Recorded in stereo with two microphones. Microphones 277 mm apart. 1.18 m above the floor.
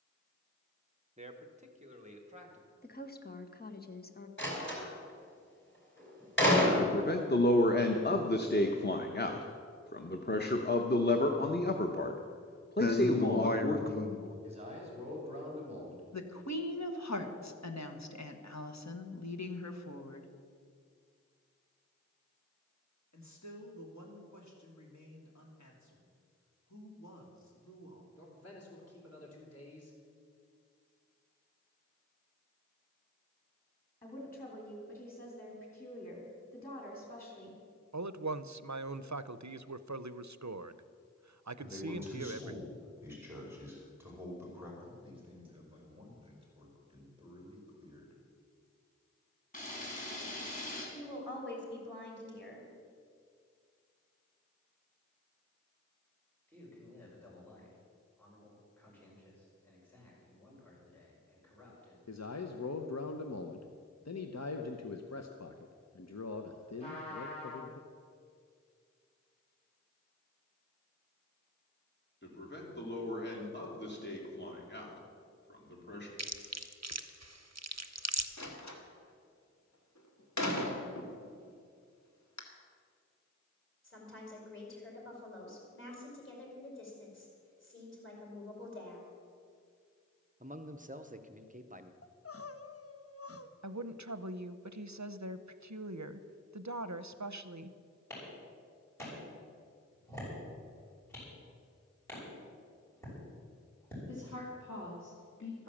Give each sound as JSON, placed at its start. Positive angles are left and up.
{"t": 1.2, "sound": "a man speaking", "side_deg": -25, "distance_m": 1.1}
{"t": 2.8, "sound": "a woman speaking", "side_deg": 35, "distance_m": 1.1}
{"t": 4.4, "sound": "a door slam", "side_deg": 45, "distance_m": 4.5}
{"t": 6.8, "sound": "a man speaking", "side_deg": 35, "distance_m": 0.8}
{"t": 12.8, "sound": "a man speaking", "side_deg": 35, "distance_m": 1.1}
{"t": 14.4, "sound": "a man speaking", "side_deg": -25, "distance_m": 3.5}
{"t": 16.1, "sound": "a woman speaking", "side_deg": 75, "distance_m": 1.3}
{"t": 23.1, "sound": "a man speaking", "side_deg": 80, "distance_m": 3.0}
{"t": 28.2, "sound": "a man speaking", "side_deg": 60, "distance_m": 4.0}
{"t": 34.0, "sound": "a woman speaking", "side_deg": 30, "distance_m": 3.0}
{"t": 37.9, "sound": "a man speaking", "side_deg": -80, "distance_m": 0.5}
{"t": 41.6, "sound": "a man speaking", "side_deg": -10, "distance_m": 5.0}
{"t": 44.8, "sound": "a man speaking", "side_deg": -20, "distance_m": 4.5}
{"t": 49.5, "sound": "a camera shutter", "side_deg": 30, "distance_m": 4.0}
{"t": 50.9, "sound": "a woman speaking", "side_deg": 40, "distance_m": 3.5}
{"t": 56.5, "sound": "a man speaking", "side_deg": 5, "distance_m": 5.5}
{"t": 62.1, "sound": "a man speaking", "side_deg": 70, "distance_m": 0.7}
{"t": 66.8, "sound": "a trumpet", "side_deg": 20, "distance_m": 6.0}
{"t": 72.2, "sound": "a man speaking", "side_deg": 40, "distance_m": 3.0}
{"t": 76.2, "sound": "chewing", "side_deg": -65, "distance_m": 0.7}
{"t": 78.4, "sound": "a door slam", "side_deg": 75, "distance_m": 1.8}
{"t": 83.8, "sound": "a woman speaking", "side_deg": 45, "distance_m": 4.5}
{"t": 90.4, "sound": "a man speaking", "side_deg": -30, "distance_m": 0.8}
{"t": 92.0, "sound": "crying", "side_deg": 55, "distance_m": 0.8}
{"t": 93.6, "sound": "a woman speaking", "side_deg": -80, "distance_m": 0.6}
{"t": 98.1, "sound": "a clap", "side_deg": 10, "distance_m": 6.0}
{"t": 104.1, "sound": "a woman speaking", "side_deg": 75, "distance_m": 2.5}